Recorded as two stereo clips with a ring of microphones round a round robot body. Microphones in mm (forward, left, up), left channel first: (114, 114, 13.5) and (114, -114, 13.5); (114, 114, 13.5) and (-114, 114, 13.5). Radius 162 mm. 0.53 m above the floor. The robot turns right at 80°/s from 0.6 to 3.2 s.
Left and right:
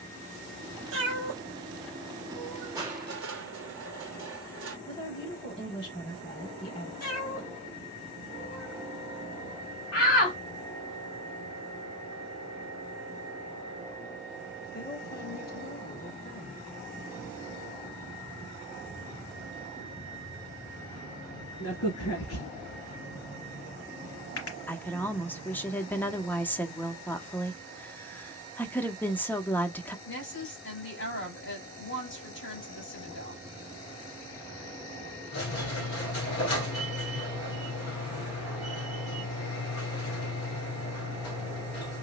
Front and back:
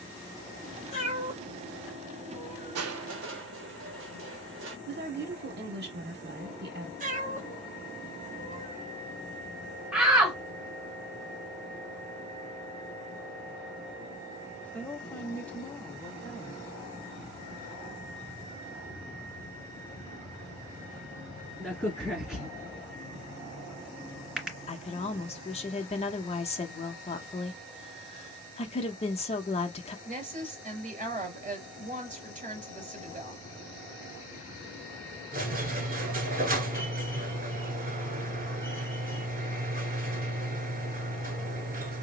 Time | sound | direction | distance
0.9 | a cat meowing | 75° right | 1.4 m
2.8 | crushing | 170° right | 0.7 m
4.9 | a woman speaking | 155° left | 1.3 m
7.0 | a cat meowing | 125° left | 1.1 m
9.9 | a shout | 95° left | 1.9 m
14.6 | a woman speaking | 80° left | 0.8 m
21.6 | a crack | 90° left | 2.5 m
24.7 | a woman speaking | 15° left | 0.8 m
30.1 | a woman speaking | 125° left | 3 m
35.3 | a squeak | 130° left | 1.5 m